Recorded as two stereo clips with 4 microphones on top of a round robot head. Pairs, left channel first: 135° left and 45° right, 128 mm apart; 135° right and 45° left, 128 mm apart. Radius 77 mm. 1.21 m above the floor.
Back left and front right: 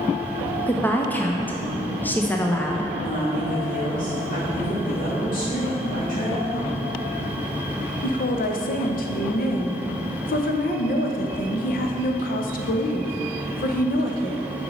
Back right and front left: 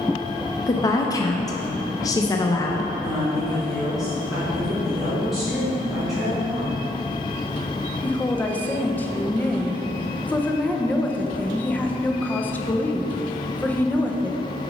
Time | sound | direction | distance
0.7 | a woman speaking | 160° right | 0.6 m
3.0 | a woman speaking | 130° left | 2 m
8.0 | a woman speaking | 145° left | 0.7 m